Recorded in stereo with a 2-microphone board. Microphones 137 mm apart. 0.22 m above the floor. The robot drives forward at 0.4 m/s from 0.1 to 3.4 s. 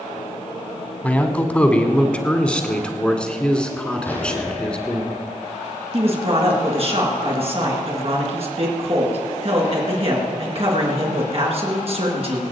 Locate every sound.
1.0 s a man speaking: 10° left (ahead or behind), 1.4 m; by 5.0 s 5° left (ahead or behind), 2 m
4.0 s an explosion: 15° left (ahead or behind), 2.5 m
5.9 s a man speaking: 45° right (ahead or behind), 4 m